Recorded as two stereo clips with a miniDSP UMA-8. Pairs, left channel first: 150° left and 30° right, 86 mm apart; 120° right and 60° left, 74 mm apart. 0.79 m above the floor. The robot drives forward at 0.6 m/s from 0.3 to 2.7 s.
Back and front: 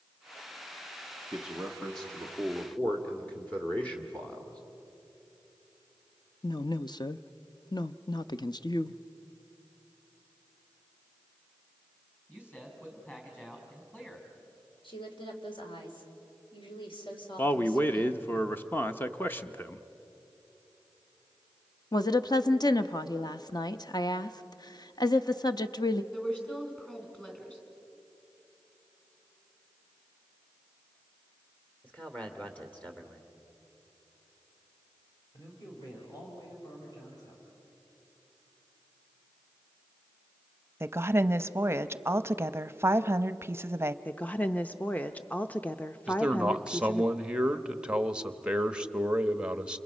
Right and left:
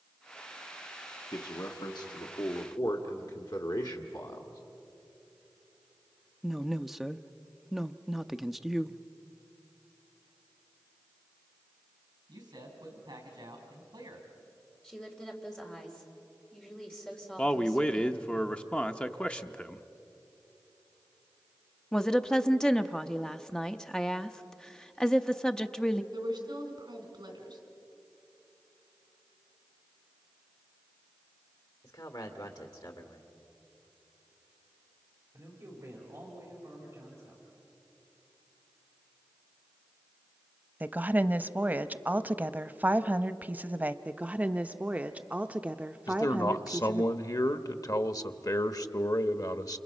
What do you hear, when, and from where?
1.3 s a man speaking: 110° right, 1.3 m; by 4.6 s 140° right, 1.7 m
6.4 s a man speaking: 150° left, 0.6 m
12.3 s a man speaking: 80° left, 5.5 m
14.8 s a woman speaking: 160° left, 3 m
17.4 s a man speaking: 175° right, 0.8 m
21.9 s a woman speaking: 165° left, 0.8 m
26.1 s a woman speaking: 75° left, 3.5 m
31.8 s a man speaking: 140° right, 2.5 m
35.3 s a man speaking: 110° left, 4 m
40.8 s a woman speaking: 10° left, 0.6 m
44.0 s a woman speaking: 100° left, 0.6 m
46.1 s a man speaking: 110° right, 0.9 m